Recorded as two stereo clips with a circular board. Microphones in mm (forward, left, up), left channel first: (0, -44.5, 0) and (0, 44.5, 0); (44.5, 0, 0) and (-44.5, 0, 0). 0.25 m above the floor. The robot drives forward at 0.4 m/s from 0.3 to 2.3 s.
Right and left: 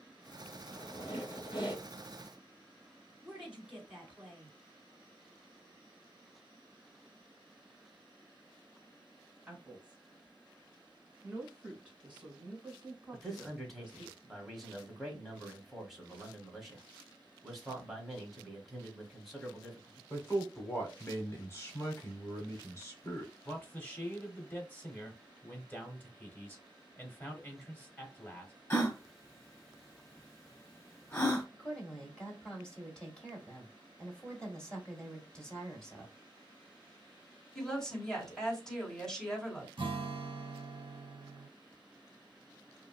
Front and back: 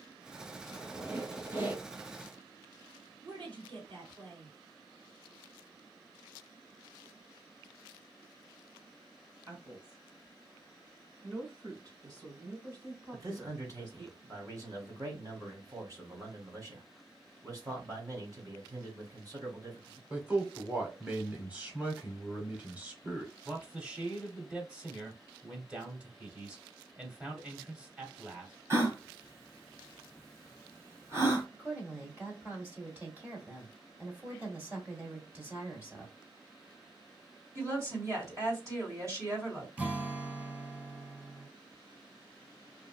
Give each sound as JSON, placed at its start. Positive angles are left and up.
{"t": 0.6, "sound": "a squeak", "azimuth_deg": -105, "distance_m": 1.9}
{"t": 3.2, "sound": "a woman speaking", "azimuth_deg": 170, "distance_m": 2.5}
{"t": 9.5, "sound": "a woman speaking", "azimuth_deg": 165, "distance_m": 1.5}
{"t": 13.1, "sound": "a man speaking", "azimuth_deg": 175, "distance_m": 1.3}
{"t": 20.1, "sound": "a man speaking", "azimuth_deg": -120, "distance_m": 1.2}
{"t": 23.4, "sound": "a man speaking", "azimuth_deg": -125, "distance_m": 1.0}
{"t": 28.7, "sound": "a gasp", "azimuth_deg": -135, "distance_m": 1.1}
{"t": 31.5, "sound": "a woman speaking", "azimuth_deg": -155, "distance_m": 1.5}
{"t": 37.5, "sound": "a woman speaking", "azimuth_deg": -170, "distance_m": 1.8}
{"t": 39.8, "sound": "a guitar", "azimuth_deg": 105, "distance_m": 0.6}